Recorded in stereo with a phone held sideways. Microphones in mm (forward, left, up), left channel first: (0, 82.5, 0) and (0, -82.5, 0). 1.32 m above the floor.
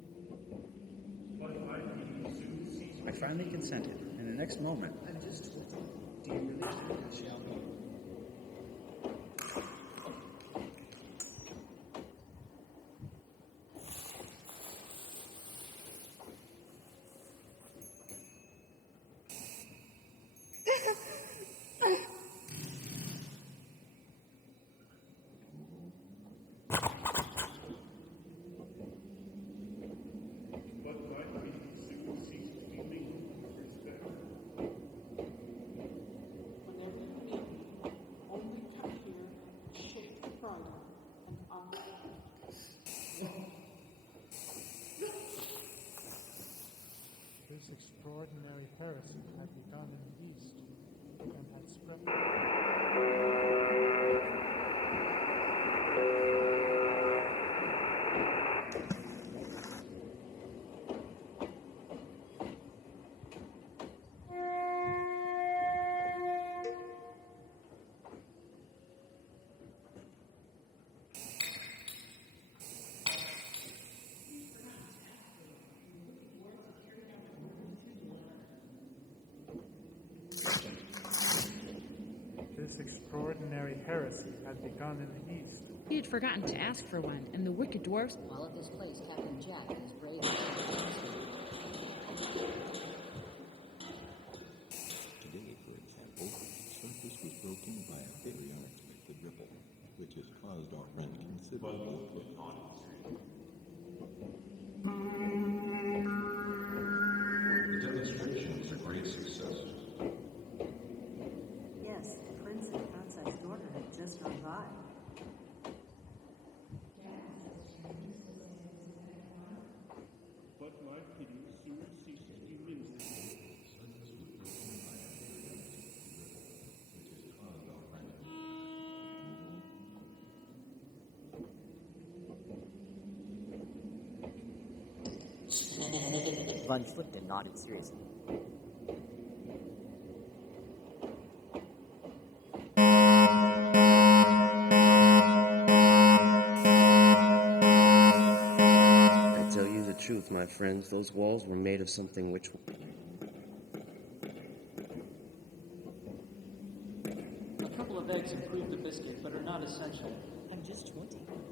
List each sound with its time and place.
1.4 s a man speaking: 75° right (ahead or behind), 9 m
3.1 s a man speaking: 70° right (ahead or behind), 1.2 m
5.0 s a man speaking: 75° left (ahead or behind), 4.5 m
6.6 s a door slam: 15° left (ahead or behind), 4 m
9.4 s chewing: 85° right, 6 m
11.2 s cutlery clinking: 15° right (ahead or behind), 1.4 m
13.8 s footsteps: 40° right (ahead or behind), 6 m; by 17.7 s 10° right (ahead or behind), 6 m
17.8 s a bicycle bell: 85° right, 7.5 m
20.7 s a gasp: 55° right (ahead or behind), 0.6 m
22.5 s a drill: 85° right, 9 m
26.7 s a zipper: 15° left (ahead or behind), 1.1 m
30.8 s a man speaking: 65° left (ahead or behind), 6.5 m
36.7 s a woman speaking: 35° left (ahead or behind), 3 m
41.7 s crying: 70° right (ahead or behind), 3.5 m
45.3 s footsteps: centre (ahead or behind), 1.7 m; by 47.4 s 30° left (ahead or behind), 4 m
47.5 s a man speaking: 30° left (ahead or behind), 1.1 m
52.1 s a buzzer: 35° left (ahead or behind), 1.6 m
58.7 s a splash: 20° left (ahead or behind), 0.9 m
64.3 s a flute: 35° left (ahead or behind), 8 m
66.6 s a cowbell: 20° left (ahead or behind), 1.9 m
71.4 s breaking glass: 35° right (ahead or behind), 5 m
74.3 s a woman speaking: 45° left (ahead or behind), 9.5 m
80.3 s tearing paper: 20° left (ahead or behind), 1.0 m
82.6 s a man speaking: 15° left (ahead or behind), 1.6 m
85.9 s a woman speaking: 75° left (ahead or behind), 0.5 m
88.3 s a man speaking: 25° left (ahead or behind), 2.5 m
90.2 s crushing: 35° right (ahead or behind), 3.5 m
95.2 s a man speaking: 45° left (ahead or behind), 1.5 m
101.5 s a man speaking: 5° right (ahead or behind), 5.5 m
104.8 s singing: 25° left (ahead or behind), 3 m
107.7 s a man speaking: 35° right (ahead or behind), 8.5 m
111.8 s a woman speaking: 15° right (ahead or behind), 3 m
116.9 s a woman speaking: 55° right (ahead or behind), 9 m
120.6 s a man speaking: 45° right (ahead or behind), 2.5 m
122.2 s a man speaking: 35° right (ahead or behind), 8.5 m
128.2 s a violin: 35° left (ahead or behind), 3 m
135.1 s laughter: 35° right (ahead or behind), 4.5 m
136.6 s a man speaking: 20° left (ahead or behind), 0.6 m
142.8 s a fire alarm: 55° right (ahead or behind), 2.5 m
149.3 s a man speaking: 80° right, 0.5 m
152.7 s tapping: 20° left (ahead or behind), 5.5 m
157.6 s a man speaking: 30° right (ahead or behind), 3 m
160.5 s a man speaking: 45° right (ahead or behind), 0.8 m